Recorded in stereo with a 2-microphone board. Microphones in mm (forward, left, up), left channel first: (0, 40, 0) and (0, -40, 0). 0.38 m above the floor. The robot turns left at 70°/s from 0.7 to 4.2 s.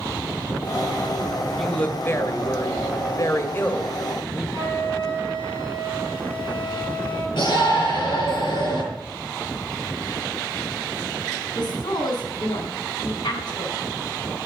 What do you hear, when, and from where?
1.6 s a woman speaking: 175° left, 1.5 m; by 4.4 s 5° right, 1.5 m
4.5 s a flute: 80° left, 3.5 m
7.4 s a shout: 75° left (ahead or behind), 7.5 m
11.6 s a woman speaking: 65° left (ahead or behind), 4.5 m